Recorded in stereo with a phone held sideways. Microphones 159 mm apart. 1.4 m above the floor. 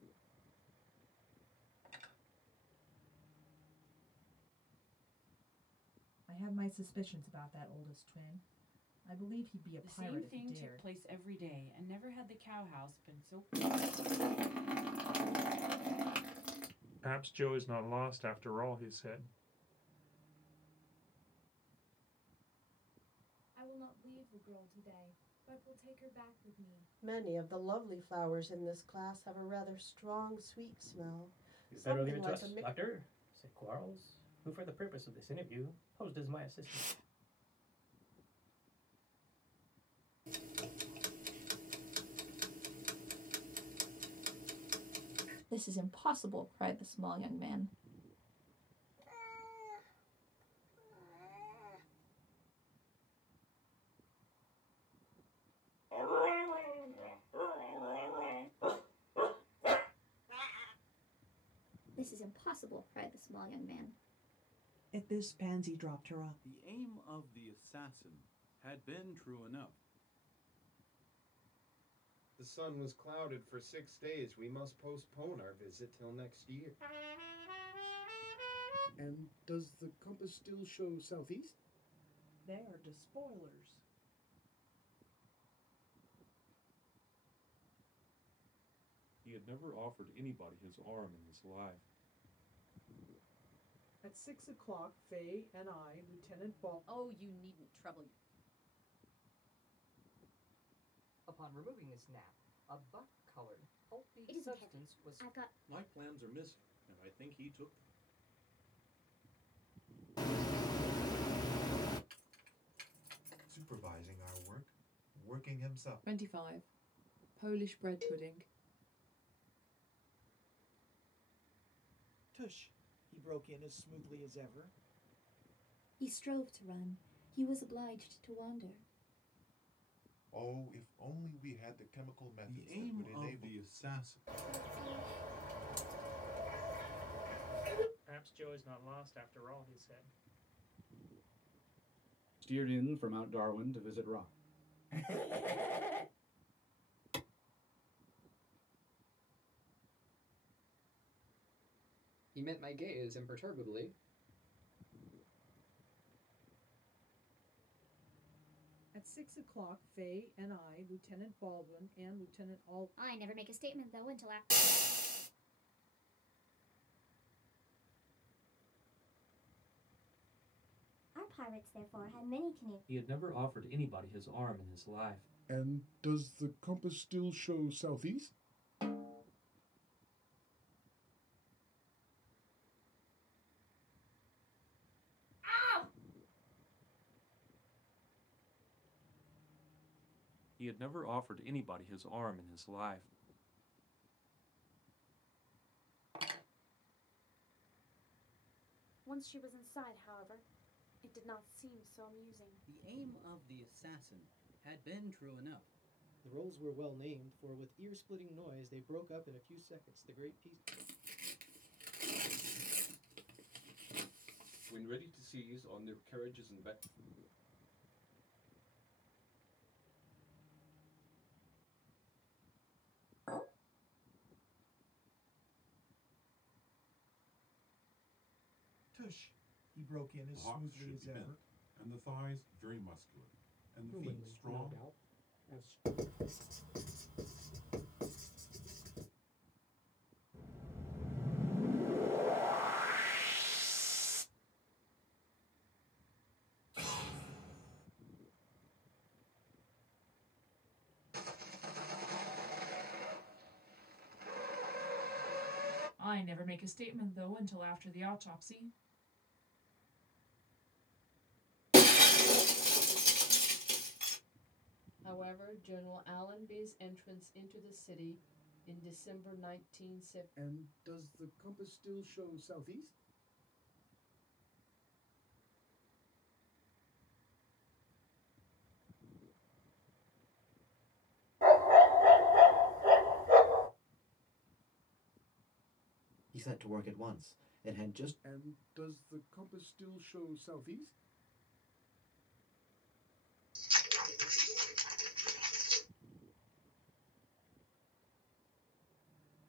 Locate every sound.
1.9 s cutlery clinking: 55° right (ahead or behind), 1.4 m
6.3 s a woman speaking: 30° right (ahead or behind), 1.3 m
9.8 s a woman speaking: 65° right (ahead or behind), 1.2 m
13.5 s a splash: 10° right (ahead or behind), 1.0 m
17.0 s a man speaking: 10° right (ahead or behind), 0.7 m
23.6 s a woman speaking: 80° right, 1.6 m
27.0 s a woman speaking: 30° right (ahead or behind), 1.3 m
31.7 s a man speaking: 15° right (ahead or behind), 1.4 m
36.6 s a whoosh: 55° right (ahead or behind), 0.5 m
40.3 s ticking: 60° right (ahead or behind), 0.6 m
45.5 s a woman speaking: 30° right (ahead or behind), 0.7 m
49.0 s a cat meowing: 20° right (ahead or behind), 1.5 m
55.9 s a dog barking: 35° left (ahead or behind), 0.9 m
60.3 s a cat meowing: 40° right (ahead or behind), 1.0 m
62.0 s a woman speaking: 70° left (ahead or behind), 0.6 m
64.9 s a woman speaking: 55° right (ahead or behind), 0.6 m
66.4 s a man speaking: 10° left (ahead or behind), 0.6 m
72.4 s a man speaking: 85° right, 1.2 m
76.8 s a trumpet: 50° right (ahead or behind), 1.1 m
79.0 s a man speaking: 60° left (ahead or behind), 0.6 m
82.5 s a woman speaking: 60° right (ahead or behind), 0.7 m
89.2 s a man speaking: 55° right (ahead or behind), 0.9 m
94.0 s a woman speaking: 5° left (ahead or behind), 1.0 m
96.9 s a woman speaking: 5° right (ahead or behind), 0.6 m
101.3 s a man speaking: 25° right (ahead or behind), 1.3 m
104.3 s a woman speaking: 75° left (ahead or behind), 0.6 m
105.7 s a man speaking: 70° right (ahead or behind), 1.1 m
110.2 s a hiss: 25° left (ahead or behind), 0.6 m
112.1 s keys jangling: 65° right (ahead or behind), 1.1 m
113.5 s a man speaking: 70° right (ahead or behind), 1.5 m
116.1 s a woman speaking: 70° right (ahead or behind), 0.8 m
118.0 s a cowbell: 50° right (ahead or behind), 1.8 m
122.3 s a man speaking: 45° right (ahead or behind), 0.8 m
126.0 s a woman speaking: 65° left (ahead or behind), 0.7 m
130.3 s a man speaking: 60° left (ahead or behind), 0.8 m
132.5 s a man speaking: 75° right (ahead or behind), 1.3 m
134.3 s a bird: 55° right (ahead or behind), 1.8 m
138.1 s a man speaking: 5° right (ahead or behind), 1.2 m
142.4 s a man speaking: 40° right (ahead or behind), 1.0 m
144.9 s laughter: 10° left (ahead or behind), 1.0 m
147.1 s a clap: 40° right (ahead or behind), 0.9 m
152.3 s a man speaking: 70° right (ahead or behind), 0.9 m
158.9 s a woman speaking: 70° right (ahead or behind), 0.8 m
163.0 s a woman speaking: 60° right (ahead or behind), 0.6 m
164.5 s frying: 60° right (ahead or behind), 1.4 m
171.2 s a woman speaking: centre (ahead or behind), 0.7 m
172.9 s a man speaking: 70° right (ahead or behind), 1.6 m
175.5 s a man speaking: 55° right (ahead or behind), 0.5 m
178.8 s a snare drum: 30° right (ahead or behind), 1.4 m
185.4 s a shout: 75° right (ahead or behind), 1.3 m
190.6 s a man speaking: centre (ahead or behind), 0.5 m
196.2 s cutlery clinking: 35° right (ahead or behind), 0.6 m
199.1 s a woman speaking: 25° left (ahead or behind), 0.7 m
202.7 s a man speaking: 80° right, 0.6 m
206.2 s a man speaking: 45° right (ahead or behind), 0.6 m
210.7 s tearing paper: 60° right (ahead or behind), 0.6 m
214.7 s a man speaking: 30° right (ahead or behind), 1.0 m
216.8 s cutlery clinking: 65° right (ahead or behind), 1.6 m
223.3 s a clink: 5° left (ahead or behind), 1.1 m
228.9 s a man speaking: 75° right (ahead or behind), 1.7 m
230.3 s a man speaking: 85° right, 1.6 m
233.9 s a man speaking: 15° left (ahead or behind), 0.7 m
235.8 s writing: 55° right (ahead or behind), 1.9 m
240.3 s a whoosh: 15° right (ahead or behind), 0.9 m
246.7 s an explosion: 30° right (ahead or behind), 1.7 m
251.1 s sawing: 75° right (ahead or behind), 0.6 m
256.0 s a woman speaking: 80° right, 1.7 m
261.7 s breaking glass: 45° right (ahead or behind), 1.8 m
265.0 s a woman speaking: 50° left (ahead or behind), 0.8 m
270.4 s a man speaking: 75° right (ahead or behind), 1.6 m
281.4 s a dog barking: 60° right (ahead or behind), 1.7 m
286.3 s a man speaking: 55° right (ahead or behind), 1.1 m
288.2 s a man speaking: 10° right (ahead or behind), 0.8 m
293.6 s scissors: 30° right (ahead or behind), 0.5 m